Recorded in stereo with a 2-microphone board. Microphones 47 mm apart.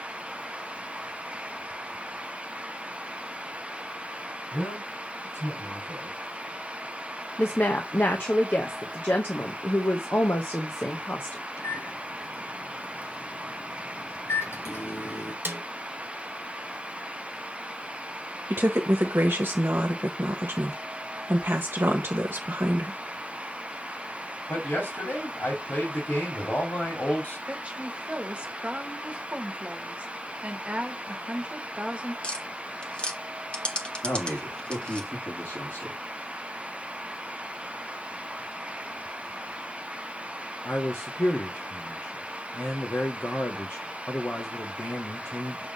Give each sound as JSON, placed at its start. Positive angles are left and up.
{"t": 4.5, "sound": "a man speaking", "side_deg": 70, "distance_m": 4.5}
{"t": 7.4, "sound": "a woman speaking", "side_deg": 55, "distance_m": 0.9}
{"t": 11.6, "sound": "a microwave", "side_deg": 60, "distance_m": 0.6}
{"t": 15.4, "sound": "a snare drum", "side_deg": -55, "distance_m": 1.1}
{"t": 18.5, "sound": "a woman speaking", "side_deg": -60, "distance_m": 1.1}
{"t": 24.5, "sound": "a man speaking", "side_deg": 60, "distance_m": 2.5}
{"t": 27.5, "sound": "a woman speaking", "side_deg": -25, "distance_m": 1.5}
{"t": 32.2, "sound": "tapping", "side_deg": 25, "distance_m": 1.2}
{"t": 34.0, "sound": "a man speaking", "side_deg": 75, "distance_m": 2.5}
{"t": 40.6, "sound": "a man speaking", "side_deg": 65, "distance_m": 1.0}